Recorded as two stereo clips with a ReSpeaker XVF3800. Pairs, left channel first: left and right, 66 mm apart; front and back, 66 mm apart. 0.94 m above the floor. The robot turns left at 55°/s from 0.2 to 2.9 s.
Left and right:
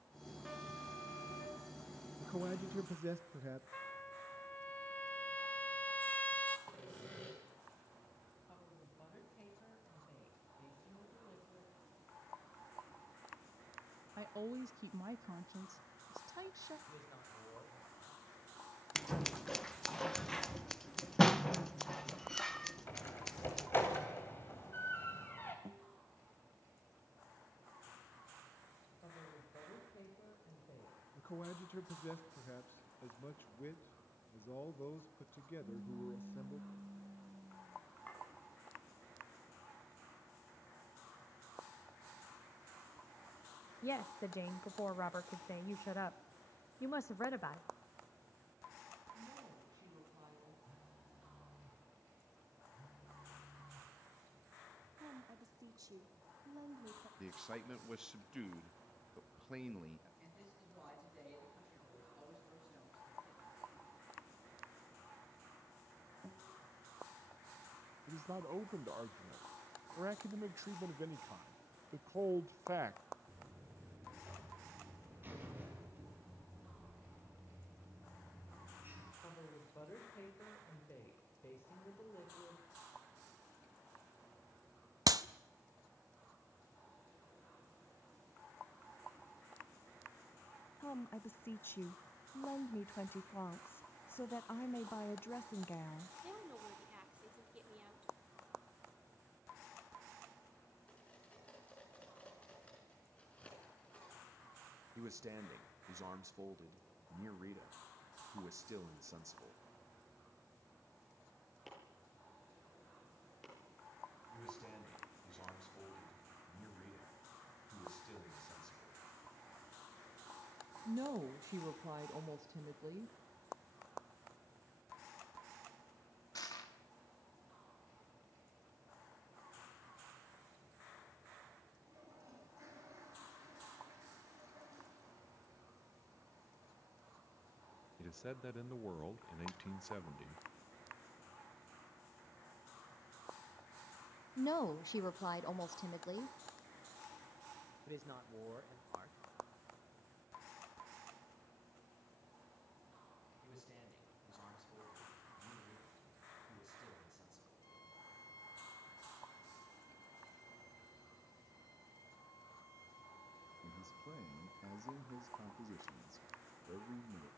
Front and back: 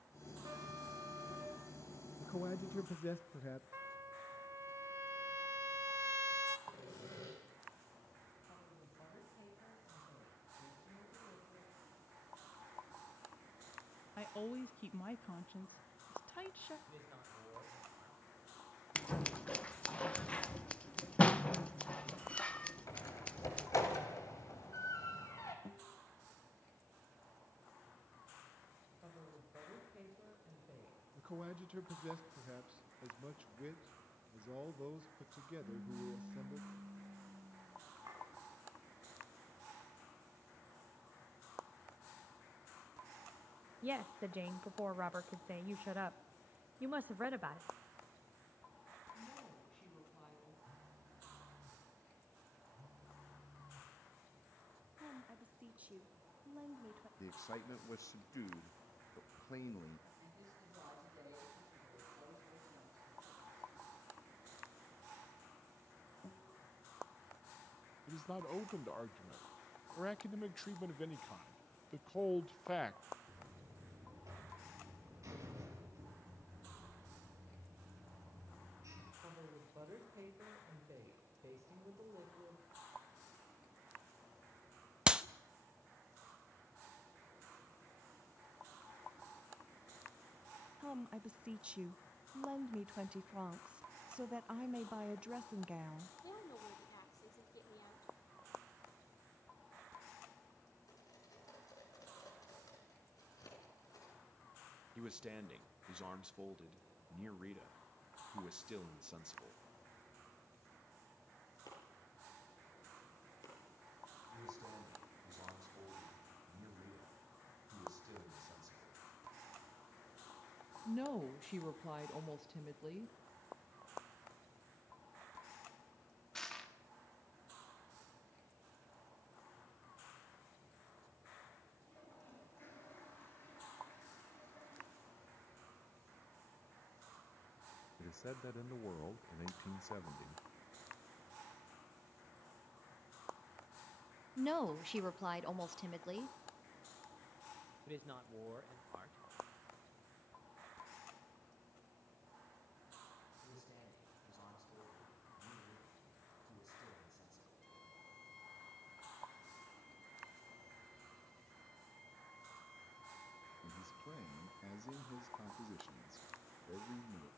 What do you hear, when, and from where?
0.5 s an alarm: 175° right, 9.5 m; by 1.7 s 120° left, 9.5 m
2.2 s a man speaking: 10° right, 0.6 m; by 3.6 s 50° right, 0.6 m
3.7 s a trumpet: 150° left, 0.7 m
6.7 s sawing: 20° left, 10 m
8.5 s a woman speaking: 20° left, 6.5 m
14.2 s a woman speaking: 65° right, 0.7 m
16.9 s a man speaking: 125° left, 4 m
18.9 s scissors: 20° left, 0.7 m
22.9 s a door slam: 35° left, 3.5 m
25.6 s a guitar: 40° right, 0.9 m
29.0 s a woman speaking: 105° left, 5 m
31.1 s a man speaking: 120° left, 1.1 m
35.6 s a pop: 150° right, 1.7 m
38.1 s a clink: 160° left, 6 m
43.8 s a woman speaking: 125° left, 0.8 m
49.1 s a woman speaking: 75° right, 8.5 m
50.7 s a phone buzzing: 165° right, 5.5 m
55.0 s a woman speaking: 115° right, 2.0 m
57.2 s a man speaking: 10° right, 1.2 m
60.2 s a man speaking: 165° right, 10 m
66.2 s a guitar: 30° right, 1.1 m
68.1 s a man speaking: 85° right, 0.5 m
73.3 s a buzzer: 145° right, 6.5 m
79.2 s a woman speaking: 145° left, 3.5 m
85.1 s a clap: 105° right, 0.7 m
90.8 s a woman speaking: 115° left, 0.6 m
96.2 s a woman speaking: 20° right, 2.5 m
100.9 s cutlery clinking: 20° left, 6.5 m
105.0 s a man speaking: 105° right, 1.3 m
111.7 s chopping: straight ahead, 9 m
114.3 s a man speaking: 170° left, 6.5 m
120.8 s a woman speaking: 95° right, 1.0 m
126.3 s crushing: 80° left, 2.5 m
131.8 s a toilet flushing: 55° right, 8.5 m
138.0 s a man speaking: 5° left, 0.6 m
139.5 s a ringtone: 165° left, 1.1 m
144.4 s a woman speaking: 95° left, 0.7 m
147.9 s a man speaking: 120° right, 0.9 m
153.4 s a man speaking: 10° right, 7.5 m
157.6 s a violin: 80° left, 3.5 m
163.6 s a man speaking: 85° right, 1.6 m